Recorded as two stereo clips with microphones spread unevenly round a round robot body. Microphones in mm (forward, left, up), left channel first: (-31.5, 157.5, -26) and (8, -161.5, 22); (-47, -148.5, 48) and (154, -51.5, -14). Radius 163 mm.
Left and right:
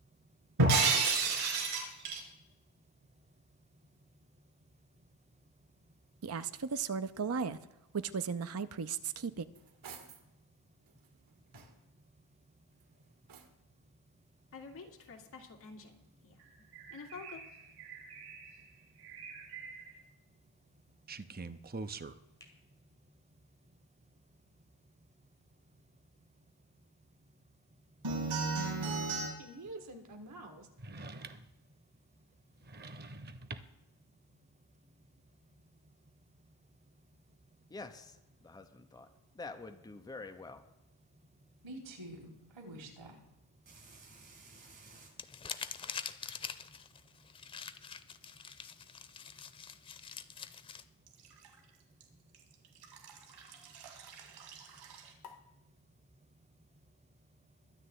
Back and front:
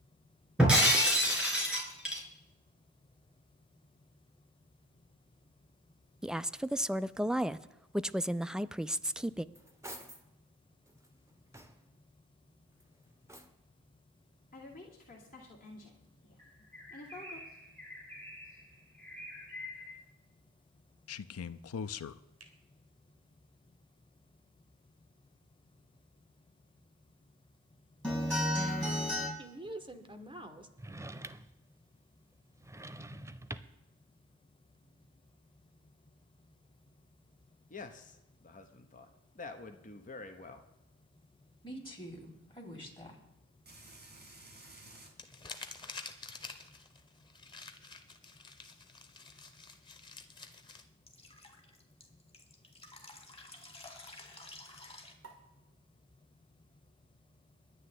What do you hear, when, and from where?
0.6 s breaking glass: 60° right, 4 m
6.2 s a woman speaking: 45° right, 0.6 m
9.6 s cutlery clinking: 50° right, 1.5 m
14.5 s a woman speaking: 140° left, 2 m
16.4 s a bird: 70° right, 6 m
21.1 s a man speaking: 145° right, 0.6 m
22.4 s a finger snap: 15° left, 2 m
28.0 s a guitar: 70° right, 5.5 m
29.4 s a woman speaking: 40° right, 1.8 m
30.8 s a drawer: 65° right, 0.6 m
37.7 s a man speaking: 150° left, 0.9 m
41.6 s a woman speaking: 85° right, 4.5 m
43.6 s frying: 20° right, 3 m
45.2 s crumpling: 175° left, 0.5 m
51.1 s dripping: 90° right, 2.5 m
55.2 s a pop: 70° left, 1.5 m